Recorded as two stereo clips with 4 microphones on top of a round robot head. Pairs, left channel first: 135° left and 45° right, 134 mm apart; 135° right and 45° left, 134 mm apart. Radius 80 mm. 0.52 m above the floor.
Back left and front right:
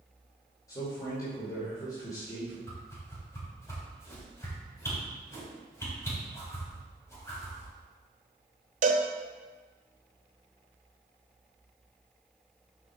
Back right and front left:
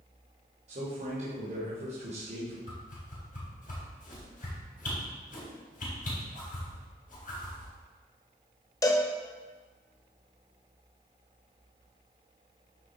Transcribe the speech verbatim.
So frantic were their efforts to escape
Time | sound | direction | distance
0.7 | a man speaking | 70° left | 2.5 m
2.7 | a whoosh | 155° right | 4.5 m
8.8 | a cowbell | 70° right | 1.1 m